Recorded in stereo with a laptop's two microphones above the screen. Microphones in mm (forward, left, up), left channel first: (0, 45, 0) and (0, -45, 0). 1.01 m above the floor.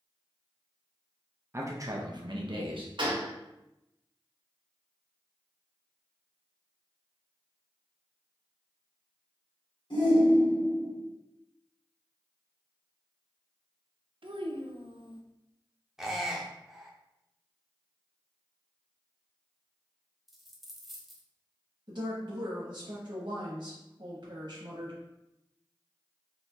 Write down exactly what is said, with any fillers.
After traveling for many days, The dark blur on the spectral lines, Old Parrish muttered.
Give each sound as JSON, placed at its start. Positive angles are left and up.
{"t": 1.5, "sound": "a man speaking", "side_deg": -30, "distance_m": 0.9}
{"t": 3.0, "sound": "a gunshot", "side_deg": -60, "distance_m": 0.8}
{"t": 9.9, "sound": "a shout", "side_deg": 60, "distance_m": 1.7}
{"t": 14.2, "sound": "a child speaking", "side_deg": -70, "distance_m": 0.7}
{"t": 16.0, "sound": "a squeak", "side_deg": -5, "distance_m": 0.7}
{"t": 20.3, "sound": "a dropped coin", "side_deg": 0, "distance_m": 0.8}
{"t": 21.9, "sound": "a woman speaking", "side_deg": -60, "distance_m": 0.8}